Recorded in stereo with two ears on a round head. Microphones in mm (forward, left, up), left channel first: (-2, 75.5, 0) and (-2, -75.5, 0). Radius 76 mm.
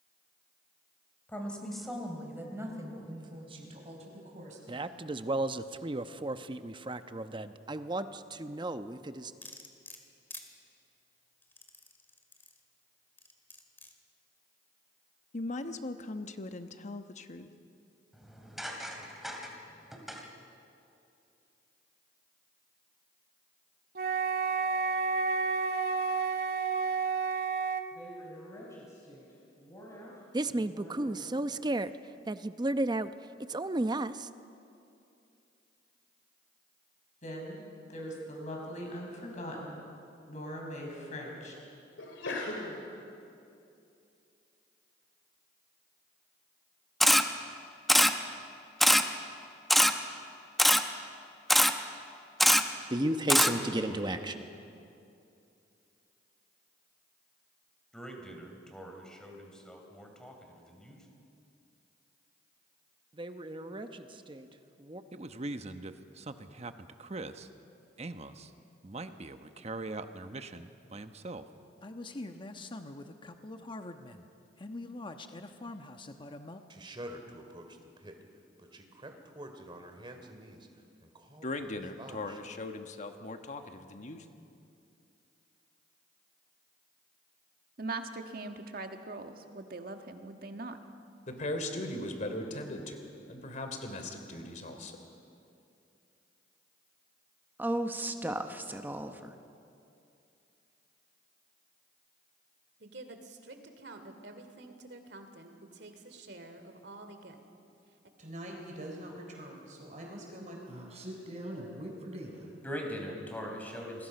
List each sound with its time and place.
1.3 s a woman speaking: 10° left (ahead or behind), 3 m; by 4.6 s 45° right (ahead or behind), 4.5 m
4.7 s a man speaking: 30° right (ahead or behind), 0.7 m
7.7 s a man speaking: 25° right (ahead or behind), 0.8 m
9.4 s cutlery clinking: 10° left (ahead or behind), 2.0 m
15.3 s a woman speaking: 45° left (ahead or behind), 1.0 m
18.1 s dishes clattering: 5° right (ahead or behind), 2.5 m
23.9 s a flute: 55° right (ahead or behind), 1.1 m
27.9 s a woman speaking: 20° left (ahead or behind), 4 m
30.3 s a woman speaking: 25° right (ahead or behind), 0.5 m
37.2 s a woman speaking: 45° left (ahead or behind), 6 m
42.0 s a sneeze: 75° left (ahead or behind), 3 m
47.0 s a camera shutter: centre (ahead or behind), 0.8 m
52.9 s a man speaking: 25° right (ahead or behind), 1.2 m
57.9 s a man speaking: 5° left (ahead or behind), 3.5 m
63.1 s a woman speaking: 30° right (ahead or behind), 1.0 m
65.1 s a man speaking: 40° right (ahead or behind), 0.9 m
71.8 s a man speaking: 30° left (ahead or behind), 1.0 m
76.7 s a man speaking: 30° right (ahead or behind), 2.5 m
81.4 s a man speaking: 45° left (ahead or behind), 1.4 m
87.8 s a woman speaking: 55° right (ahead or behind), 1.5 m
91.3 s a man speaking: 45° left (ahead or behind), 2.5 m
97.6 s a woman speaking: 10° right (ahead or behind), 1.0 m
102.8 s a woman speaking: 70° right (ahead or behind), 2.5 m
108.2 s a woman speaking: 45° right (ahead or behind), 4 m
110.7 s a man speaking: 35° right (ahead or behind), 5 m
112.6 s a man speaking: 10° left (ahead or behind), 4 m